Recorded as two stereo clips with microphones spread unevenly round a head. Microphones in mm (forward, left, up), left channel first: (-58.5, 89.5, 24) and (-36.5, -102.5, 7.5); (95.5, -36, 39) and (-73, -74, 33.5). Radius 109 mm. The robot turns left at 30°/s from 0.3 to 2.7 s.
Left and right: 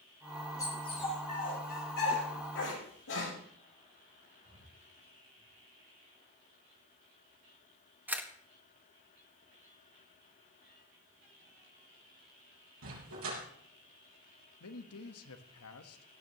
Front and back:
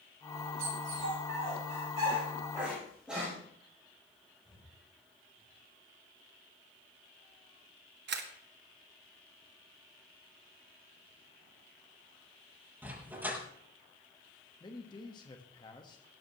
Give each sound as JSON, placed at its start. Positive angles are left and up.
{"t": 0.6, "sound": "a dog barking", "azimuth_deg": 170, "distance_m": 7.5}
{"t": 4.5, "sound": "breathing", "azimuth_deg": -50, "distance_m": 3.5}
{"t": 8.1, "sound": "a camera shutter", "azimuth_deg": -165, "distance_m": 1.6}
{"t": 12.8, "sound": "a dog barking", "azimuth_deg": -90, "distance_m": 6.0}
{"t": 14.6, "sound": "a man speaking", "azimuth_deg": 85, "distance_m": 1.4}